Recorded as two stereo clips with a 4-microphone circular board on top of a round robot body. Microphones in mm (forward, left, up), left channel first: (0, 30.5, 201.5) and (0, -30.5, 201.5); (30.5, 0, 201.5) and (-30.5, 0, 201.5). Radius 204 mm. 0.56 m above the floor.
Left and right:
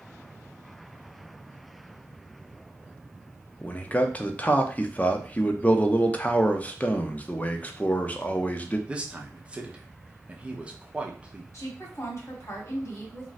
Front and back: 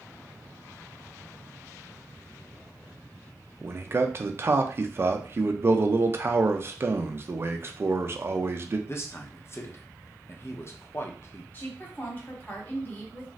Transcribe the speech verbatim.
When he got to the top, he thought he would build a little tower of stones, the way explorers always do. This time it fitted him, and he was quite pleased. She performed her part indeed with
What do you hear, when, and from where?
3.6 s a man speaking: 150° left, 0.7 m
8.9 s a man speaking: 25° right, 0.9 m
11.5 s a woman speaking: 55° left, 1.9 m